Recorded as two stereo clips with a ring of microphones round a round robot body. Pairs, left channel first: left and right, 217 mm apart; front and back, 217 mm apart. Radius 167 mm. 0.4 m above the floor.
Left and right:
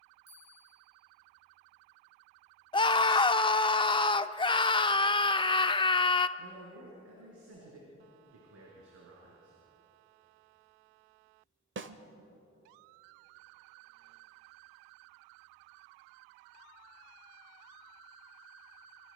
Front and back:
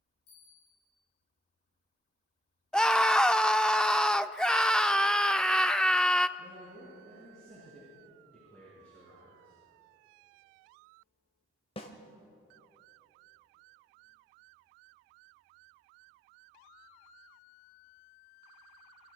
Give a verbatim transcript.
Oh, God! No, every cent of it, declared Mister Rogers.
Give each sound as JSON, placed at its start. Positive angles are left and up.
{"t": 0.3, "sound": "a bell", "azimuth_deg": -25, "distance_m": 7.0}
{"t": 2.7, "sound": "a scream", "azimuth_deg": 80, "distance_m": 0.9}
{"t": 6.4, "sound": "a man speaking", "azimuth_deg": -80, "distance_m": 6.0}
{"t": 11.8, "sound": "a snare drum", "azimuth_deg": -65, "distance_m": 1.4}